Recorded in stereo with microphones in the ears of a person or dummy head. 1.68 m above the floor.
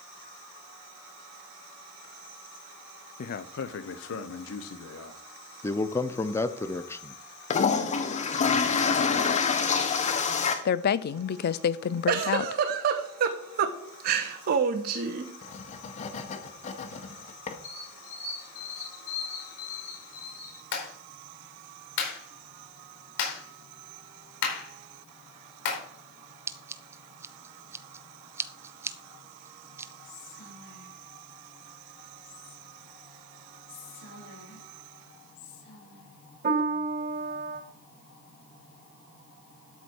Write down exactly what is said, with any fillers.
See how perfectly firm and juicy they are. They will come from that direction. They're begging because they've been burnt out. Oh, gee.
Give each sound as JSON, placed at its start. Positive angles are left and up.
{"t": 3.2, "sound": "a man speaking", "side_deg": 40, "distance_m": 0.7}
{"t": 5.6, "sound": "a man speaking", "side_deg": 20, "distance_m": 0.8}
{"t": 7.5, "sound": "a toilet flushing", "side_deg": 35, "distance_m": 1.1}
{"t": 10.7, "sound": "a woman speaking", "side_deg": 50, "distance_m": 0.5}
{"t": 12.1, "sound": "a giggle", "side_deg": -60, "distance_m": 1.1}
{"t": 15.4, "sound": "writing", "side_deg": 45, "distance_m": 1.6}
{"t": 17.6, "sound": "a squeak", "side_deg": 45, "distance_m": 3.0}
{"t": 20.7, "sound": "a clap", "side_deg": 75, "distance_m": 4.5}
{"t": 26.5, "sound": "scissors", "side_deg": -15, "distance_m": 0.7}
{"t": 30.0, "sound": "whispering", "side_deg": 80, "distance_m": 4.5}
{"t": 36.4, "sound": "a piano", "side_deg": -50, "distance_m": 4.5}